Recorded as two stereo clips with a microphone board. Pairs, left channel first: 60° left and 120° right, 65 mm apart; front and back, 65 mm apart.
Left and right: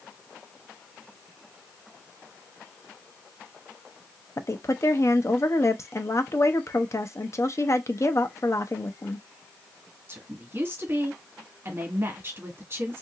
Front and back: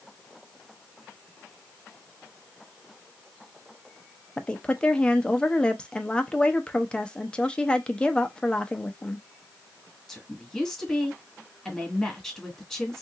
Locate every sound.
4.4 s a woman speaking: 70° left, 0.5 m
10.1 s a woman speaking: 85° right, 1.5 m